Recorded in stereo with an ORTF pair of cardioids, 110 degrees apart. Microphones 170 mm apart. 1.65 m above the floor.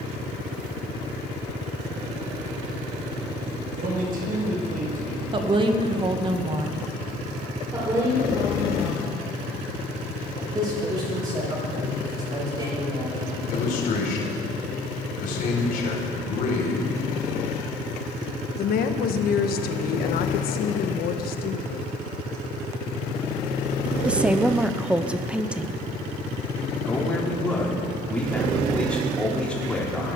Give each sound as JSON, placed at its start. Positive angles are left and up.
{"t": 3.8, "sound": "a man speaking", "azimuth_deg": -55, "distance_m": 5.0}
{"t": 5.3, "sound": "a woman speaking", "azimuth_deg": -30, "distance_m": 1.9}
{"t": 7.7, "sound": "a woman speaking", "azimuth_deg": -25, "distance_m": 6.0}
{"t": 10.4, "sound": "a man speaking", "azimuth_deg": -30, "distance_m": 6.5}
{"t": 13.5, "sound": "a man speaking", "azimuth_deg": 55, "distance_m": 4.5}
{"t": 18.6, "sound": "a woman speaking", "azimuth_deg": 65, "distance_m": 1.5}
{"t": 24.0, "sound": "a woman speaking", "azimuth_deg": -5, "distance_m": 0.8}
{"t": 26.9, "sound": "a man speaking", "azimuth_deg": 5, "distance_m": 4.0}